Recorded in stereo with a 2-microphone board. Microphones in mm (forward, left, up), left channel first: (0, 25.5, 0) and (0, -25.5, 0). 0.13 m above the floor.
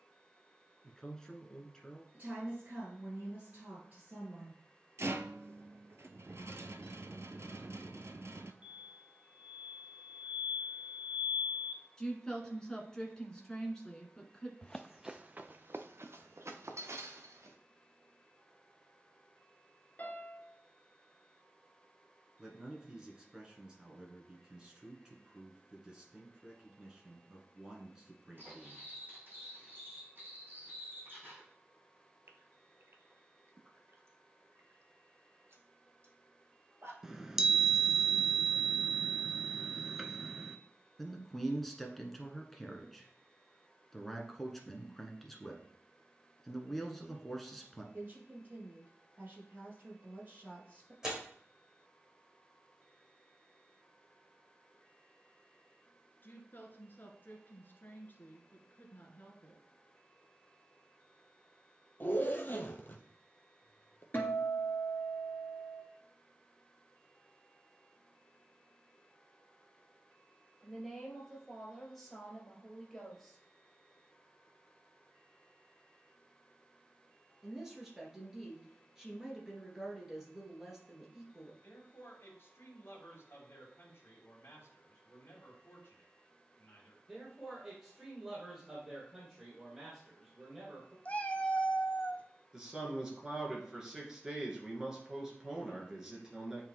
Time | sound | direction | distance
0.8 | a man speaking | 15° left (ahead or behind) | 1.2 m
2.1 | a woman speaking | 35° right (ahead or behind) | 3 m
5.0 | a rattle | 70° right (ahead or behind) | 0.6 m
8.6 | an explosion | 30° right (ahead or behind) | 1.2 m
12.0 | a woman speaking | 15° left (ahead or behind) | 1.3 m
14.6 | running footsteps | 15° left (ahead or behind) | 0.6 m
20.0 | a piano | 35° left (ahead or behind) | 1.3 m
22.4 | a man speaking | 15° right (ahead or behind) | 1.8 m
28.4 | cutlery clinking | 40° right (ahead or behind) | 4 m
32.3 | a gasp | 65° right (ahead or behind) | 1.2 m
37.0 | a chime | 10° right (ahead or behind) | 0.6 m
41.0 | a man speaking | 5° left (ahead or behind) | 1.1 m
47.9 | a woman speaking | 40° right (ahead or behind) | 3.5 m
51.0 | tearing paper | 10° right (ahead or behind) | 3 m
56.2 | a woman speaking | 40° left (ahead or behind) | 1.5 m
62.0 | a zipper | 40° left (ahead or behind) | 1.1 m
64.1 | a guitar | 40° left (ahead or behind) | 1.8 m
70.6 | a woman speaking | 5° left (ahead or behind) | 2.5 m
77.4 | a woman speaking | 10° right (ahead or behind) | 2 m
81.6 | a man speaking | 55° left (ahead or behind) | 2.5 m
87.1 | a man speaking | 15° right (ahead or behind) | 3.5 m
91.0 | a cat meowing | 30° left (ahead or behind) | 0.6 m
92.5 | a man speaking | 15° right (ahead or behind) | 2 m